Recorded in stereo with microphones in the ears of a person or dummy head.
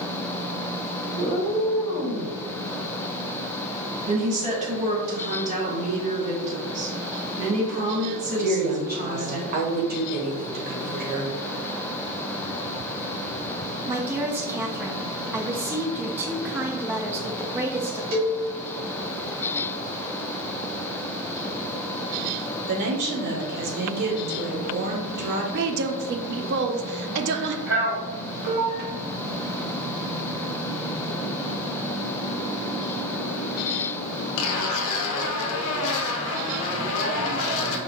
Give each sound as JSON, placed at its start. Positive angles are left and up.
{"t": 1.2, "sound": "a cat meowing", "side_deg": 5, "distance_m": 1.7}
{"t": 4.1, "sound": "a woman speaking", "side_deg": -45, "distance_m": 1.4}
{"t": 8.4, "sound": "a woman speaking", "side_deg": -45, "distance_m": 1.1}
{"t": 13.9, "sound": "a woman speaking", "side_deg": -15, "distance_m": 0.5}
{"t": 18.1, "sound": "a cowbell", "side_deg": -75, "distance_m": 1.5}
{"t": 22.7, "sound": "a woman speaking", "side_deg": -50, "distance_m": 0.8}
{"t": 25.5, "sound": "a woman speaking", "side_deg": -65, "distance_m": 0.6}
{"t": 27.7, "sound": "a man speaking", "side_deg": -85, "distance_m": 1.8}
{"t": 34.4, "sound": "a zipper", "side_deg": 85, "distance_m": 0.6}